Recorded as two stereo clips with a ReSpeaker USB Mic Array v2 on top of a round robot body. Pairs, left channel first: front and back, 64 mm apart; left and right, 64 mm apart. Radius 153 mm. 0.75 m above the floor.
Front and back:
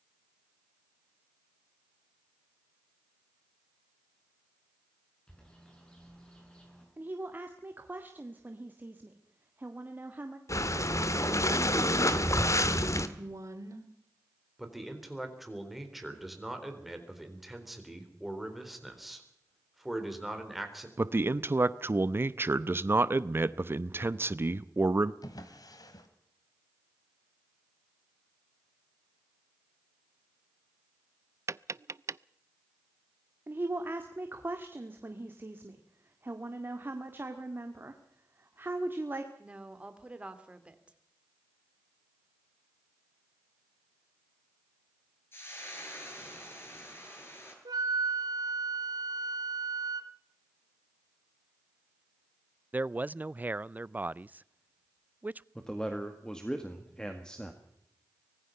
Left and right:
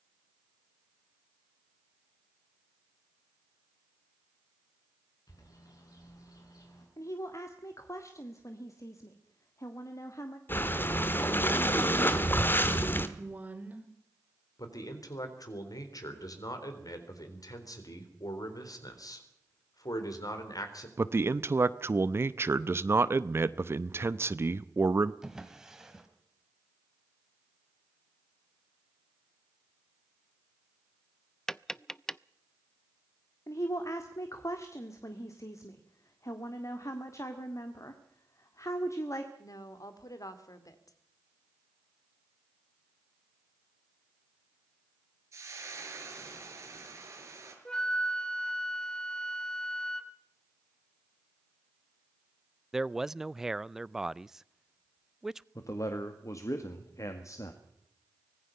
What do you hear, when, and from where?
5.3 s a bird: 75° left, 7.5 m
7.0 s a woman speaking: 120° left, 1.7 m
10.5 s breathing: 35° left, 1.4 m
13.2 s a woman speaking: 150° right, 3 m
14.6 s a man speaking: 90° left, 4 m
21.0 s a man speaking: 135° right, 0.8 m
25.2 s a drawer: 10° right, 1.8 m
31.5 s tapping: 170° left, 0.6 m
33.5 s a woman speaking: 125° left, 1.8 m
39.4 s a woman speaking: 110° left, 2.5 m
45.3 s frying: 50° right, 5.5 m
47.6 s a flute: 170° left, 0.7 m
52.7 s a man speaking: 165° right, 0.6 m
55.5 s a man speaking: 75° left, 2 m